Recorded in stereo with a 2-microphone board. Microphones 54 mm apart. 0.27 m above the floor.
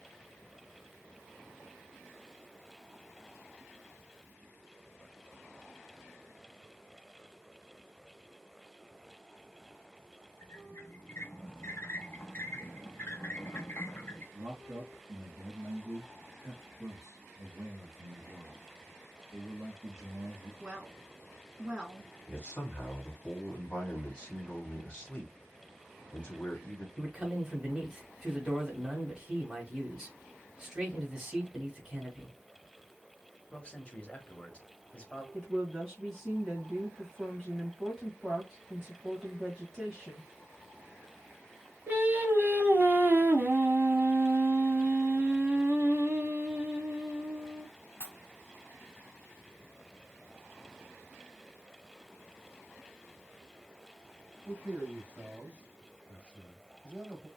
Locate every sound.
10.4 s a squeak: 45° left (ahead or behind), 0.8 m
14.3 s a man speaking: 55° right (ahead or behind), 2.5 m
20.6 s a woman speaking: 25° right (ahead or behind), 2.5 m
22.3 s a man speaking: 20° left (ahead or behind), 1.9 m
27.0 s a man speaking: 10° right (ahead or behind), 1.2 m
33.5 s a man speaking: 20° left (ahead or behind), 1.0 m
35.3 s a woman speaking: 10° right (ahead or behind), 1.6 m
41.9 s singing: 35° right (ahead or behind), 0.9 m
48.0 s a pop: 50° left (ahead or behind), 1.0 m
54.5 s a man speaking: 25° right (ahead or behind), 1.8 m